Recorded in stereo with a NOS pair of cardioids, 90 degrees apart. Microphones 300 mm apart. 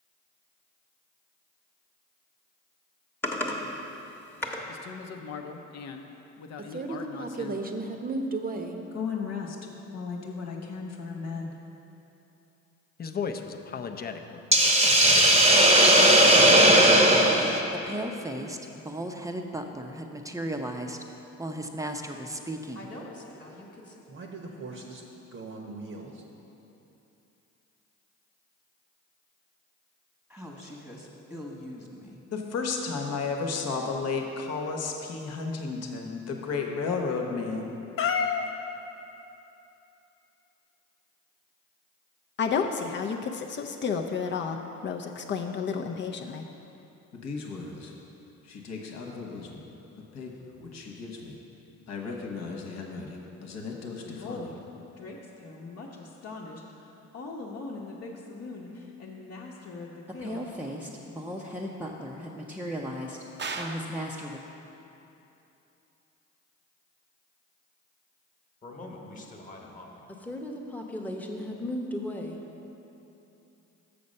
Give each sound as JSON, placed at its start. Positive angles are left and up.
{"t": 3.2, "sound": "typing on a keyboard", "azimuth_deg": 10, "distance_m": 1.0}
{"t": 4.7, "sound": "a man speaking", "azimuth_deg": 65, "distance_m": 0.7}
{"t": 6.6, "sound": "a woman speaking", "azimuth_deg": -30, "distance_m": 0.8}
{"t": 8.9, "sound": "a woman speaking", "azimuth_deg": 60, "distance_m": 1.2}
{"t": 13.0, "sound": "a man speaking", "azimuth_deg": 30, "distance_m": 0.6}
{"t": 14.5, "sound": "a hiss", "azimuth_deg": -20, "distance_m": 0.8}
{"t": 17.7, "sound": "a woman speaking", "azimuth_deg": -10, "distance_m": 0.6}
{"t": 22.8, "sound": "a woman speaking", "azimuth_deg": 25, "distance_m": 1.4}
{"t": 24.1, "sound": "a man speaking", "azimuth_deg": -45, "distance_m": 0.8}
{"t": 30.3, "sound": "a woman speaking", "azimuth_deg": -5, "distance_m": 1.1}
{"t": 32.3, "sound": "a woman speaking", "azimuth_deg": 55, "distance_m": 1.0}
{"t": 38.0, "sound": "a cat meowing", "azimuth_deg": 45, "distance_m": 0.6}
{"t": 42.4, "sound": "a woman speaking", "azimuth_deg": 40, "distance_m": 0.5}
{"t": 47.1, "sound": "a man speaking", "azimuth_deg": 65, "distance_m": 1.2}
{"t": 54.0, "sound": "a woman speaking", "azimuth_deg": 50, "distance_m": 0.9}
{"t": 60.1, "sound": "a woman speaking", "azimuth_deg": -5, "distance_m": 0.5}
{"t": 63.4, "sound": "a gunshot", "azimuth_deg": -40, "distance_m": 0.6}
{"t": 68.6, "sound": "a man speaking", "azimuth_deg": 25, "distance_m": 1.3}
{"t": 70.1, "sound": "a woman speaking", "azimuth_deg": 5, "distance_m": 0.9}